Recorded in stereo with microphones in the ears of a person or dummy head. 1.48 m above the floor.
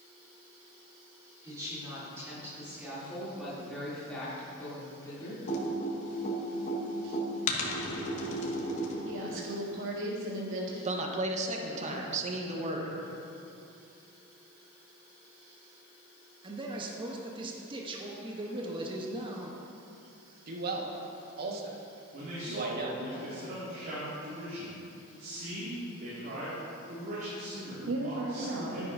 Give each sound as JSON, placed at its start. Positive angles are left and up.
{"t": 1.4, "sound": "a woman speaking", "side_deg": -20, "distance_m": 3.0}
{"t": 5.5, "sound": "typing on a keyboard", "side_deg": 50, "distance_m": 1.7}
{"t": 9.1, "sound": "a woman speaking", "side_deg": -75, "distance_m": 1.8}
{"t": 10.8, "sound": "a man speaking", "side_deg": -40, "distance_m": 1.2}
{"t": 16.4, "sound": "a man speaking", "side_deg": -25, "distance_m": 0.9}
{"t": 20.5, "sound": "a man speaking", "side_deg": -55, "distance_m": 1.4}
{"t": 22.1, "sound": "a man speaking", "side_deg": -55, "distance_m": 2.0}
{"t": 27.9, "sound": "a woman speaking", "side_deg": -85, "distance_m": 1.3}